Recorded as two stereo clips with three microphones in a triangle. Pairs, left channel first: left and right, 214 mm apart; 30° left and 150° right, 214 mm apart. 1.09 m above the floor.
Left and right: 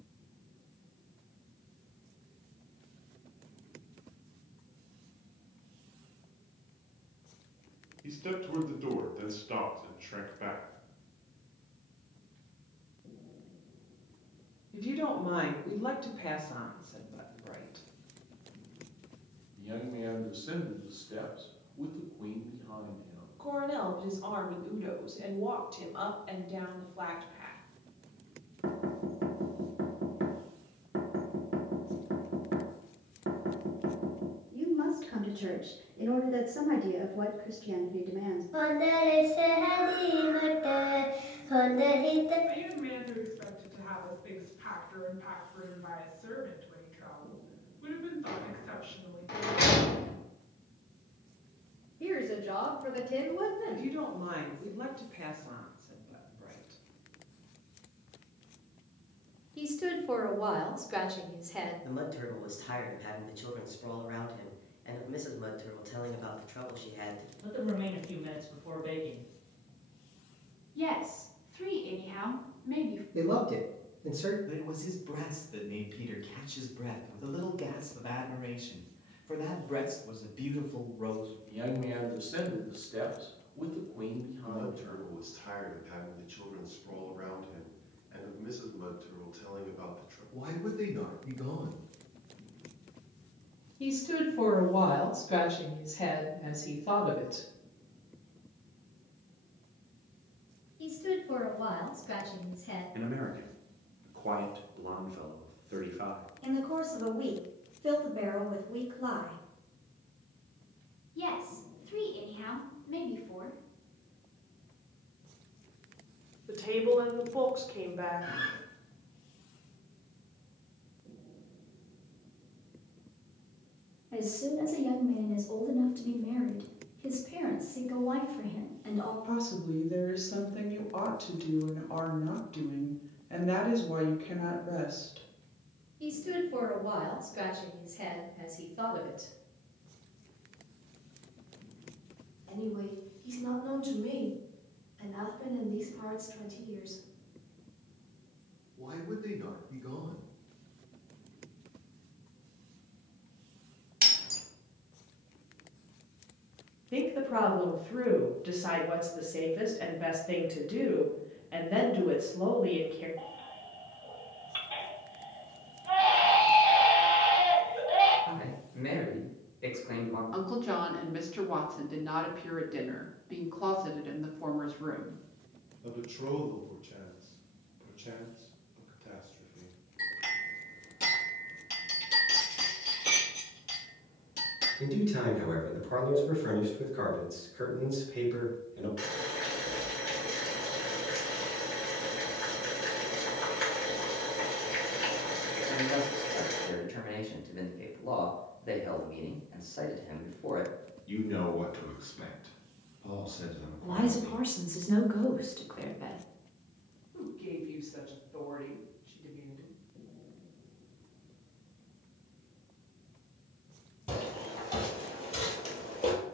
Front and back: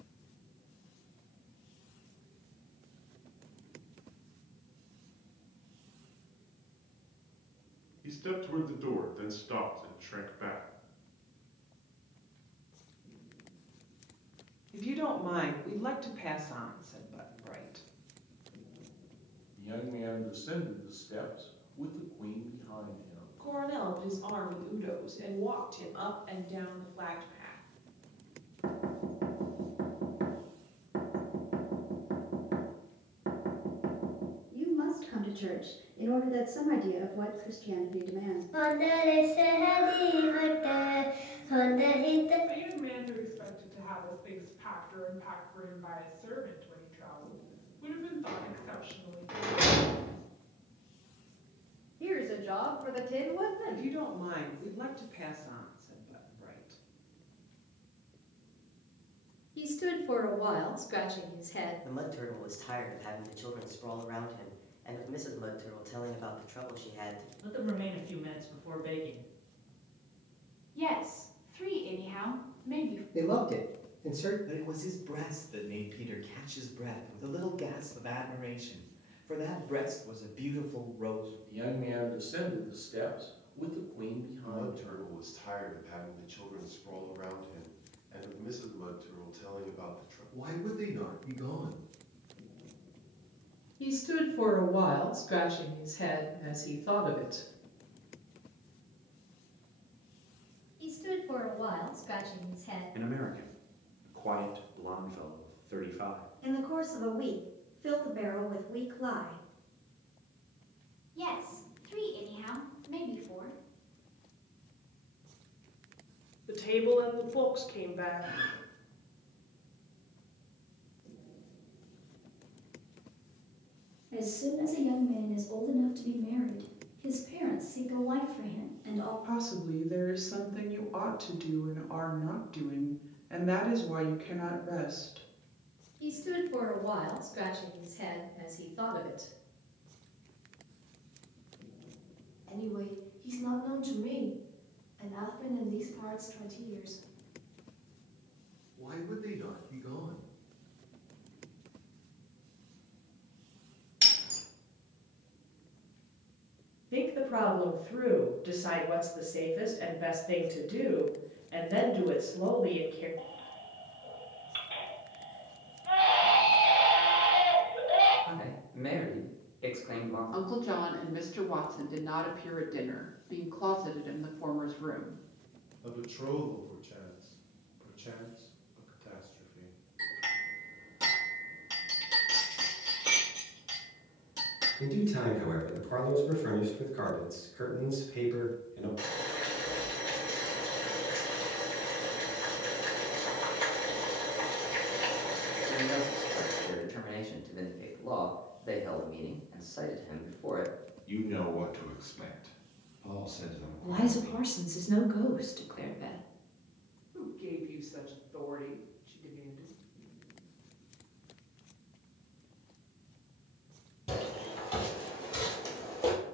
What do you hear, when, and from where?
8.0 s a man speaking: 145° right, 0.8 m
14.7 s a woman speaking: 110° left, 0.6 m
19.6 s a man speaking: 40° right, 0.8 m
23.4 s a woman speaking: 155° right, 0.9 m
28.6 s knocking: 115° right, 0.5 m
34.5 s a woman speaking: 125° right, 0.6 m
38.5 s singing: 20° right, 0.8 m
42.5 s a woman speaking: 100° left, 1.9 m
48.3 s a rattle: 130° left, 0.8 m
52.0 s a woman speaking: 130° left, 1.4 m
53.7 s a woman speaking: 125° right, 0.9 m
59.6 s a woman speaking: 5° right, 0.5 m
61.8 s a man speaking: 105° left, 0.7 m
67.4 s a man speaking: 155° right, 1.1 m
70.8 s a woman speaking: 110° left, 1.1 m
73.1 s a man speaking: 95° left, 1.5 m
74.5 s a man speaking: 155° left, 1.1 m
81.5 s a man speaking: 175° right, 1.1 m
84.4 s a man speaking: 95° left, 1.8 m
90.3 s a man speaking: 175° right, 1.3 m
93.8 s a woman speaking: 35° left, 0.7 m
100.8 s a woman speaking: 85° left, 1.2 m
102.9 s a man speaking: 120° right, 0.6 m
106.4 s a woman speaking: 150° right, 0.7 m
111.2 s a woman speaking: 95° left, 1.0 m
116.5 s a woman speaking: 15° right, 0.6 m
118.2 s a guitar: 165° left, 1.2 m
124.1 s a woman speaking: 170° left, 1.2 m
129.2 s a woman speaking: 125° left, 0.8 m
136.0 s a woman speaking: 135° right, 1.0 m
142.5 s a woman speaking: 105° left, 1.6 m
148.8 s a man speaking: 160° right, 1.1 m
154.0 s breaking glass: 130° right, 0.6 m
156.9 s a woman speaking: 175° right, 0.8 m
163.2 s a baby crying: 160° right, 0.9 m
168.3 s a man speaking: 85° left, 1.0 m
170.3 s a woman speaking: straight ahead, 0.6 m
175.8 s a man speaking: 105° right, 0.8 m
180.0 s a clink: 135° left, 1.4 m
184.8 s a man speaking: 130° right, 1.1 m
189.0 s boiling: 95° left, 1.8 m
195.7 s a man speaking: 90° left, 0.8 m
201.1 s a man speaking: 70° left, 0.9 m
203.8 s a woman speaking: 10° left, 0.6 m
207.1 s a woman speaking: 155° left, 1.1 m
214.1 s footsteps: 10° left, 1.2 m; by 216.2 s 100° left, 1.4 m